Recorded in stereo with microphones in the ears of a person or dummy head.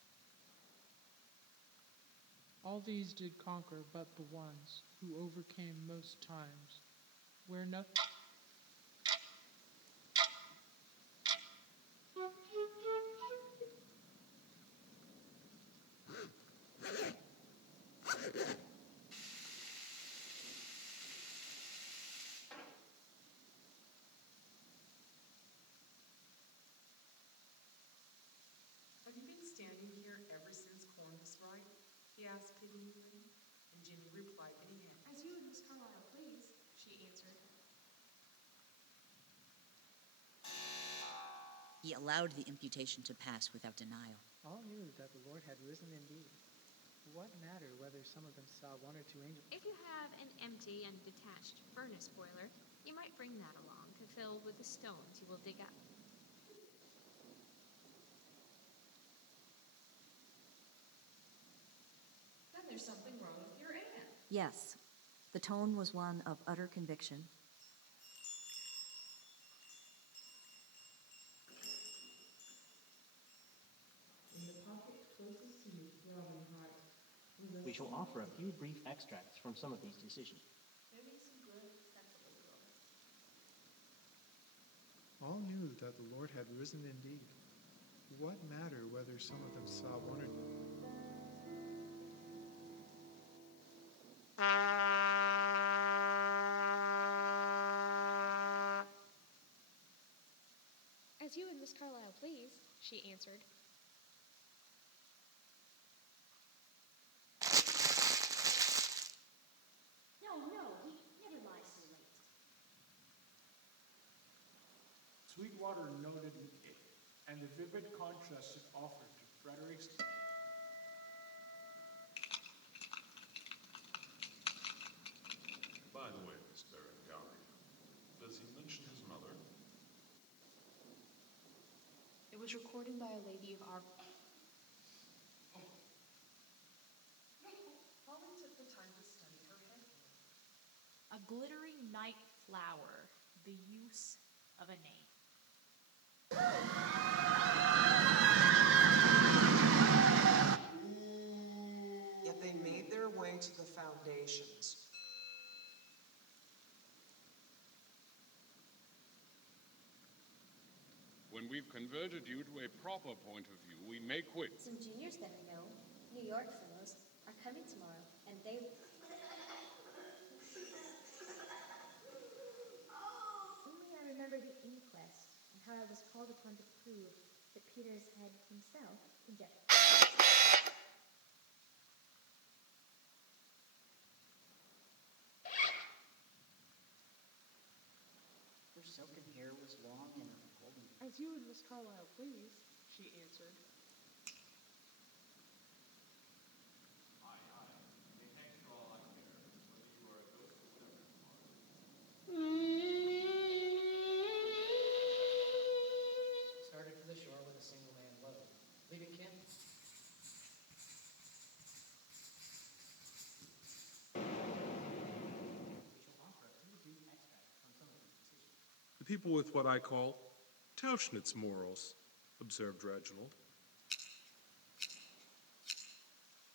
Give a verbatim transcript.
All these did conquer but the ones who overcame most times, where nothing Have you been standing here ever since Columbus ride? He asked pityingly, and Ginny replied that he had. As you and Miss Carlyle please, she answered. He allowed the imputation to pass without denial. All knew that the Lord had risen indeed. What matter whether some of them saw one or two angels? If you have an empty and detached furnace boiler, you might bring that along to fill with the stones you will dig up. Then there's something wrong with your aunt. Yes. The tone was one of utter conviction. In the pocket closest to your throbbing heart, we shall offer a few brief extracts from some of these decisions. Maybe some good, sensible girls. All knew that the Lord had risen indeed. What matter whether some of them saw one or As you and Miss Carlyle please, she answered. No, no, he never lies so late. Sweetwater noted it, and the vivid contrast it offered to Frederick's. By the way, Miss Berengaria, does he mention his mother? It was recorded by a lady of our... Oh. Polly took the time to study her head. A glittering night flower, the use of a name. Yet they made their way to the foundations. When we've converted you to a proper point of view, we may quit. Some juniors that I know, New York fellows, are coming tomorrow, and they... Only I remember the inquest, and how I was called upon to prove that Peters had himself conjectured. Her silken hair was long and golden. As you and Miss Carlyle please, she answered. Aye, aye. May thanks for all I care, whether you are a ghost or whatever you are. Started for the shore with a single man load, leaving camp. The people with what I call Tauchnitz morals, observed Reginald.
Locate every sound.
2.6 s a woman speaking: 30° right (ahead or behind), 0.9 m
8.0 s ticking: 30° right (ahead or behind), 1.2 m
12.2 s a flute: 35° right (ahead or behind), 1.8 m
13.6 s a cowbell: 45° left (ahead or behind), 0.6 m
16.1 s a zipper: 55° left (ahead or behind), 0.6 m
19.1 s frying: 10° left (ahead or behind), 9.5 m
22.5 s an explosion: 15° left (ahead or behind), 3.5 m
29.1 s a woman speaking: 75° left (ahead or behind), 3.5 m
35.0 s a woman speaking: 60° right (ahead or behind), 9.5 m
40.4 s an alarm: 35° left (ahead or behind), 9.5 m
41.8 s a man speaking: 50° right (ahead or behind), 0.6 m
44.4 s a man speaking: 20° right (ahead or behind), 1.5 m
49.5 s a woman speaking: 75° left (ahead or behind), 1.2 m
56.5 s a giggle: 45° left (ahead or behind), 9 m
62.5 s a woman speaking: 45° right (ahead or behind), 6.5 m
64.3 s a woman speaking: 70° right (ahead or behind), 0.5 m
67.6 s a chime: 55° left (ahead or behind), 9 m
74.3 s a woman speaking: 65° left (ahead or behind), 6.5 m
77.6 s a man speaking: centre (ahead or behind), 1.5 m
80.9 s a woman speaking: 30° right (ahead or behind), 8.5 m
85.2 s a man speaking: 60° left (ahead or behind), 1.1 m
89.3 s a piano: 60° right (ahead or behind), 5 m
94.4 s a trumpet: 75° left (ahead or behind), 0.8 m
101.2 s a woman speaking: 25° left (ahead or behind), 1.0 m
107.4 s crumpling: 10° right (ahead or behind), 0.8 m
110.2 s a woman speaking: 50° right (ahead or behind), 3.5 m
115.3 s a man speaking: 75° right (ahead or behind), 3 m
120.0 s a guitar: 85° right, 3 m
122.2 s keys jangling: 40° left (ahead or behind), 1.0 m
125.9 s a man speaking: centre (ahead or behind), 6 m
132.3 s a woman speaking: 10° left (ahead or behind), 2.5 m
134.0 s crying: centre (ahead or behind), 9.5 m
138.1 s a woman speaking: 25° left (ahead or behind), 7 m
141.1 s a woman speaking: 55° right (ahead or behind), 1.4 m
146.3 s a scream: 70° right (ahead or behind), 0.9 m
150.7 s a shout: 70° left (ahead or behind), 4 m
152.2 s a woman speaking: 80° right, 4.5 m
154.9 s a bell: 30° right (ahead or behind), 5 m
161.3 s a man speaking: centre (ahead or behind), 1.0 m
164.6 s a woman speaking: 25° right (ahead or behind), 4 m
168.7 s laughter: 10° right (ahead or behind), 5 m
173.7 s a woman speaking: 50° right (ahead or behind), 2 m
179.7 s a camera shutter: 50° right (ahead or behind), 0.5 m
185.4 s a zipper: 40° left (ahead or behind), 2 m
188.8 s a man speaking: 65° right (ahead or behind), 4 m
191.0 s a woman speaking: 10° right (ahead or behind), 2 m
194.3 s a finger snap: 55° right (ahead or behind), 2 m
197.2 s a man speaking: 35° left (ahead or behind), 9 m
202.3 s singing: 40° left (ahead or behind), 2.5 m
206.6 s a man speaking: 15° right (ahead or behind), 7.5 m
209.4 s writing: 10° right (ahead or behind), 7.5 m
214.2 s an explosion: 40° left (ahead or behind), 1.8 m
215.9 s a man speaking: 65° right (ahead or behind), 6.5 m
219.0 s a man speaking: 75° left (ahead or behind), 0.8 m
223.9 s scissors: 5° left (ahead or behind), 4.5 m